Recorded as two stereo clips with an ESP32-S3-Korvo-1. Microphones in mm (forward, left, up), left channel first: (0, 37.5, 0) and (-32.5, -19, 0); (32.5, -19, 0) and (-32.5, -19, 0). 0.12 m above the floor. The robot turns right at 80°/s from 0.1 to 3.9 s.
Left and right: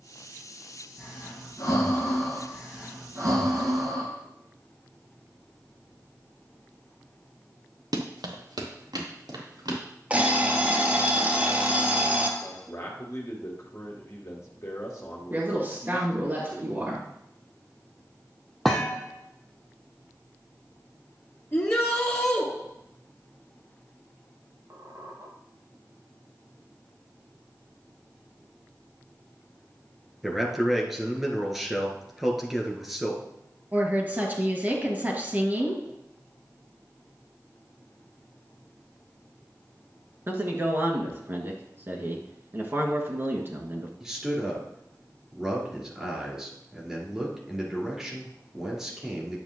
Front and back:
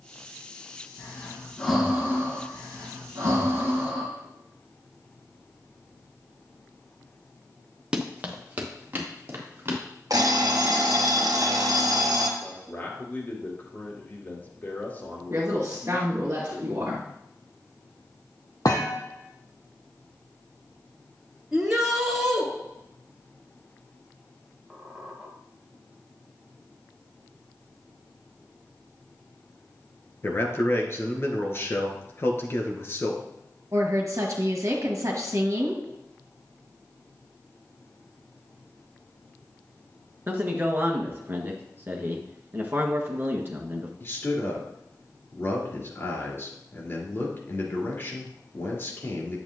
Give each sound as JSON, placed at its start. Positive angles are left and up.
{"t": 1.0, "sound": "breathing", "azimuth_deg": 30, "distance_m": 3.0}
{"t": 7.9, "sound": "running footsteps", "azimuth_deg": -100, "distance_m": 1.2}
{"t": 10.1, "sound": "an alarm clock", "azimuth_deg": 170, "distance_m": 1.2}
{"t": 12.4, "sound": "a man speaking", "azimuth_deg": 50, "distance_m": 2.0}
{"t": 15.3, "sound": "a woman speaking", "azimuth_deg": -160, "distance_m": 1.8}
{"t": 18.6, "sound": "a thud", "azimuth_deg": -25, "distance_m": 2.0}
{"t": 21.5, "sound": "a shout", "azimuth_deg": 100, "distance_m": 1.9}
{"t": 24.7, "sound": "a squeak", "azimuth_deg": -90, "distance_m": 4.5}
{"t": 30.2, "sound": "a man speaking", "azimuth_deg": -35, "distance_m": 1.5}
{"t": 33.7, "sound": "a woman speaking", "azimuth_deg": 180, "distance_m": 2.0}
{"t": 40.3, "sound": "a man speaking", "azimuth_deg": -145, "distance_m": 1.6}
{"t": 44.0, "sound": "a man speaking", "azimuth_deg": -40, "distance_m": 2.5}